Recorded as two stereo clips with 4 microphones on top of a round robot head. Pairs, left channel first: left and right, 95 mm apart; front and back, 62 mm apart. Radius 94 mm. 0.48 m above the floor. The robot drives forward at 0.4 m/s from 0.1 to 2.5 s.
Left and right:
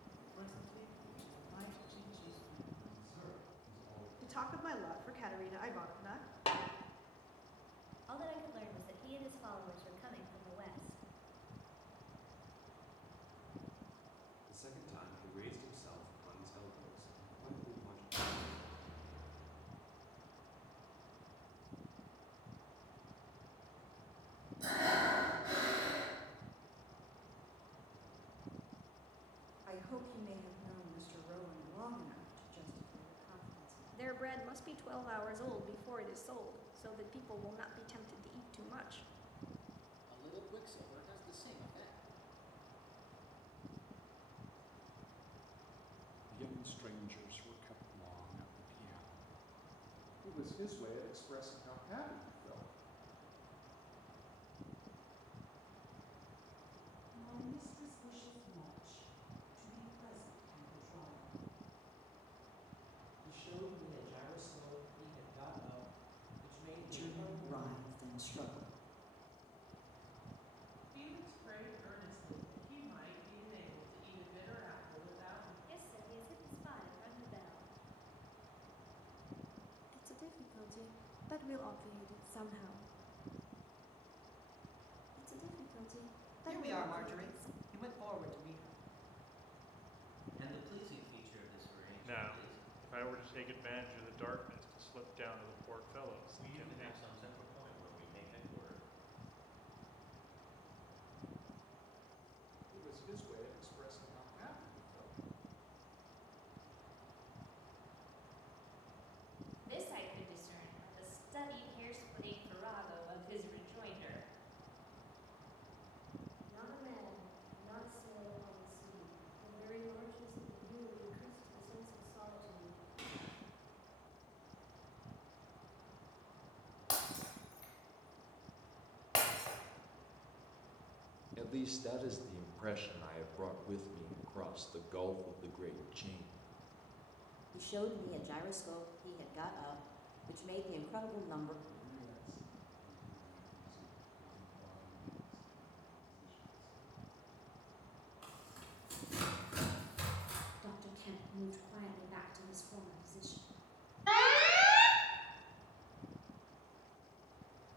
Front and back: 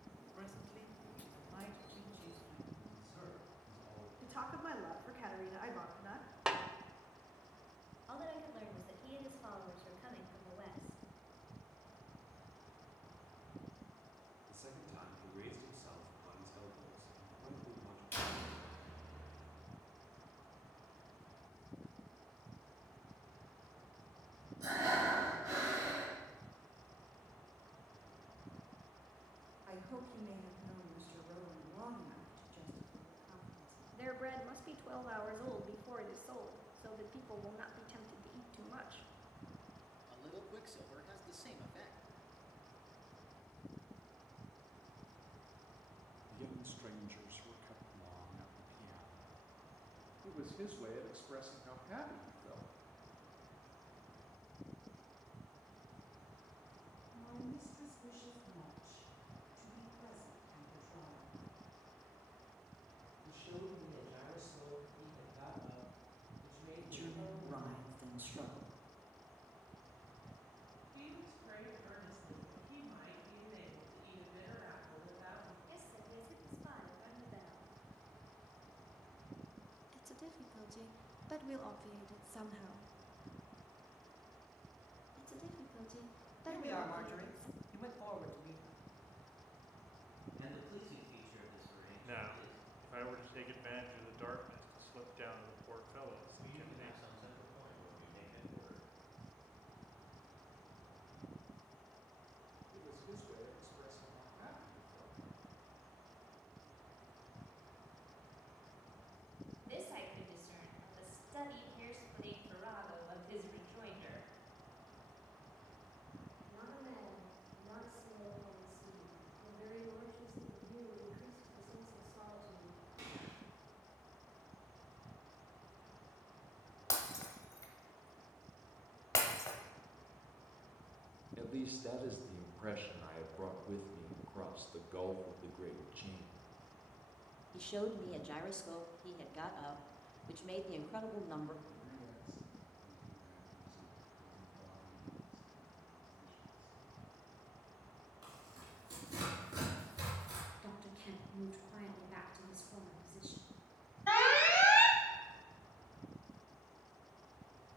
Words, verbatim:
Presently, might teaches sir. To talk of my love for Katerina Ivanovna. All that I could learn was that he and his followers were coming from the west. The second time he raised himself upon his elbows and quietly watched him. I hope you may have known Mister Rowan long enough to justify your confidence. Their bread must be twelve hours old before it is sold, so that people will not be tempted to eat too much. A little quicksilver has the same effect. The young strangers were kept long at the piano. It was his way of expressing how happy he felt. My mistress wishes much to be present at the trial. He showed me a gyroscope he had got up, which made German writhed and struggled. Felix prayed earnestly that he might be enabled to eat a bitter apple without. Yes, sir, he has hit the spot and rung the bell. It's a difficulty, but we'll obviate it somehow. It's a difficulty. Here we are, Marjorie. He went forward to meet her. And the pleasing feature of this arrangement now, is... if I were to take advantage of the darkness to slip down to the poor fellows... We even have some central point where we make it work. It was his way of expressing how happy he felt. This I could discern from the studied hair-splitting farrago of his rejoinder. Not a man, not a sail on the sea. The very largeness of the view increased the sense of solitude. At least that is the impression I have brought with me across the gulf of the great chain. He showed me a gyroscope he had got up, which made the incredible number Doctor Kemp moved quietly back to his former position.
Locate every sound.
0.3 s a man speaking: 90° left, 1.2 m; by 2.6 s 135° left, 1.5 m
2.8 s a man speaking: 90° left, 3.5 m
4.2 s a woman speaking: 165° right, 0.9 m
6.5 s a snare drum: 100° left, 0.6 m
8.1 s a woman speaking: 145° right, 1.2 m
14.5 s a man speaking: 145° left, 1.6 m
18.1 s a door slam: 55° left, 2.5 m
24.6 s breathing: 145° right, 4 m
29.7 s a woman speaking: 145° right, 0.9 m
33.9 s a woman speaking: 175° left, 0.8 m
40.1 s a man speaking: 95° left, 1.1 m
46.3 s a man speaking: 150° left, 0.9 m
50.2 s a man speaking: 115° left, 0.8 m
57.1 s a woman speaking: 40° left, 1.9 m
63.2 s a woman speaking: 155° right, 3.5 m
66.8 s a man speaking: 135° left, 1.4 m
70.9 s a woman speaking: 160° right, 3.5 m
75.7 s a woman speaking: 160° left, 1.5 m
79.9 s a woman speaking: 85° left, 0.7 m
85.2 s a woman speaking: 55° left, 0.8 m
86.5 s a man speaking: 5° left, 1.0 m
90.4 s a man speaking: 140° right, 2 m
92.0 s a man speaking: 160° right, 0.8 m
96.4 s a man speaking: 170° right, 2 m
102.7 s a man speaking: 170° left, 1.8 m
109.6 s a woman speaking: 145° right, 1.5 m
116.5 s a woman speaking: 155° right, 1.9 m
123.0 s a gunshot: straight behind, 3.5 m
126.9 s breaking glass: 40° left, 1.2 m
131.4 s a man speaking: 165° right, 0.9 m
137.5 s a woman speaking: 60° left, 0.8 m
141.6 s a man speaking: 105° left, 2.5 m
148.2 s tearing paper: 175° left, 3.5 m
150.6 s a woman speaking: 120° right, 1.6 m
154.1 s an alarm: 25° left, 1.5 m